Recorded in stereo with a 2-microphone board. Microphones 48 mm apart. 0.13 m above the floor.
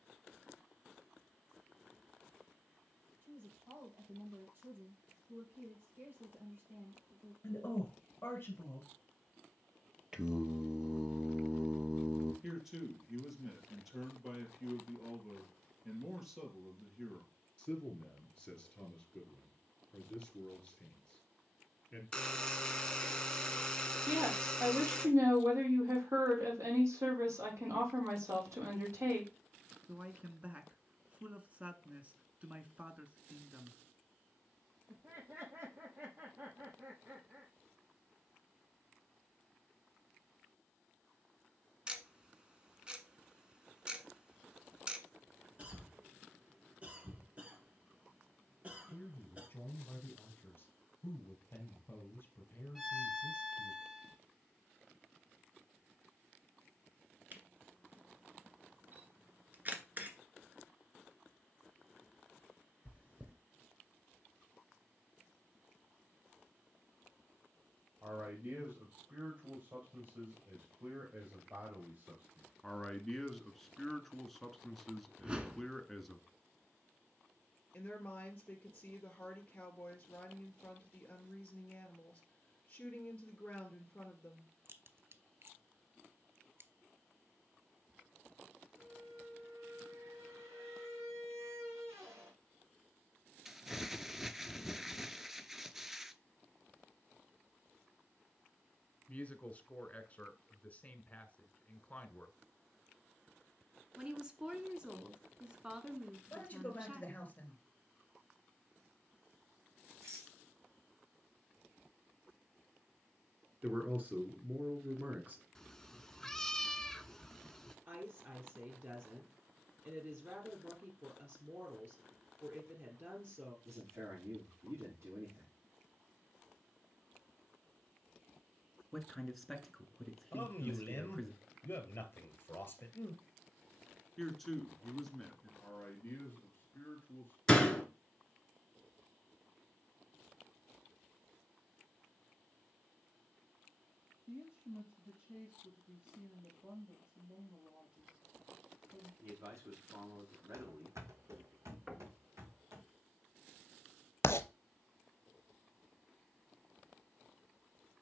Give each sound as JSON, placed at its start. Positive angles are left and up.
{"t": 3.2, "sound": "a woman speaking", "side_deg": -40, "distance_m": 4.5}
{"t": 7.4, "sound": "a woman speaking", "side_deg": 40, "distance_m": 1.5}
{"t": 10.1, "sound": "singing", "side_deg": -10, "distance_m": 1.2}
{"t": 12.4, "sound": "a man speaking", "side_deg": -5, "distance_m": 3.5}
{"t": 17.6, "sound": "a man speaking", "side_deg": 20, "distance_m": 2.5}
{"t": 22.1, "sound": "a buzzer", "side_deg": 15, "distance_m": 1.6}
{"t": 24.1, "sound": "a woman speaking", "side_deg": -75, "distance_m": 6.5}
{"t": 29.9, "sound": "a man speaking", "side_deg": -30, "distance_m": 1.2}
{"t": 34.9, "sound": "laughter", "side_deg": -50, "distance_m": 5.0}
{"t": 41.9, "sound": "ticking", "side_deg": -20, "distance_m": 1.1}
{"t": 45.6, "sound": "a cough", "side_deg": -25, "distance_m": 2.5}
{"t": 48.9, "sound": "a man speaking", "side_deg": 45, "distance_m": 3.0}
{"t": 52.8, "sound": "a violin", "side_deg": 0, "distance_m": 4.0}
{"t": 57.3, "sound": "a camera shutter", "side_deg": -40, "distance_m": 1.6}
{"t": 62.9, "sound": "chewing", "side_deg": -35, "distance_m": 2.0}
{"t": 68.0, "sound": "a man speaking", "side_deg": -50, "distance_m": 4.0}
{"t": 72.6, "sound": "a man speaking", "side_deg": 5, "distance_m": 1.4}
{"t": 75.2, "sound": "a whoosh", "side_deg": -25, "distance_m": 1.0}
{"t": 77.7, "sound": "a woman speaking", "side_deg": 30, "distance_m": 2.5}
{"t": 84.7, "sound": "a crack", "side_deg": -55, "distance_m": 0.7}
{"t": 88.8, "sound": "a squeak", "side_deg": -80, "distance_m": 6.0}
{"t": 93.5, "sound": "crumpling", "side_deg": -10, "distance_m": 0.5}
{"t": 99.1, "sound": "a woman speaking", "side_deg": 30, "distance_m": 1.2}
{"t": 104.0, "sound": "a woman speaking", "side_deg": -20, "distance_m": 1.4}
{"t": 106.3, "sound": "a man speaking", "side_deg": 35, "distance_m": 3.0}
{"t": 110.0, "sound": "a rattle", "side_deg": -80, "distance_m": 5.5}
{"t": 113.6, "sound": "a man speaking", "side_deg": -40, "distance_m": 2.0}
{"t": 115.5, "sound": "a cat meowing", "side_deg": 10, "distance_m": 0.6}
{"t": 117.9, "sound": "a woman speaking", "side_deg": -50, "distance_m": 2.5}
{"t": 123.7, "sound": "a man speaking", "side_deg": -70, "distance_m": 6.0}
{"t": 128.9, "sound": "a man speaking", "side_deg": 5, "distance_m": 1.8}
{"t": 130.3, "sound": "a man speaking", "side_deg": 45, "distance_m": 2.0}
{"t": 134.2, "sound": "a man speaking", "side_deg": 5, "distance_m": 1.9}
{"t": 135.6, "sound": "a man speaking", "side_deg": 45, "distance_m": 3.0}
{"t": 137.5, "sound": "a door slam", "side_deg": 20, "distance_m": 1.7}
{"t": 144.3, "sound": "a woman speaking", "side_deg": -20, "distance_m": 5.0}
{"t": 149.2, "sound": "a man speaking", "side_deg": -75, "distance_m": 5.0}
{"t": 150.5, "sound": "running footsteps", "side_deg": -75, "distance_m": 1.6}
{"t": 151.9, "sound": "knocking", "side_deg": -15, "distance_m": 1.3}
{"t": 154.2, "sound": "writing", "side_deg": 60, "distance_m": 0.7}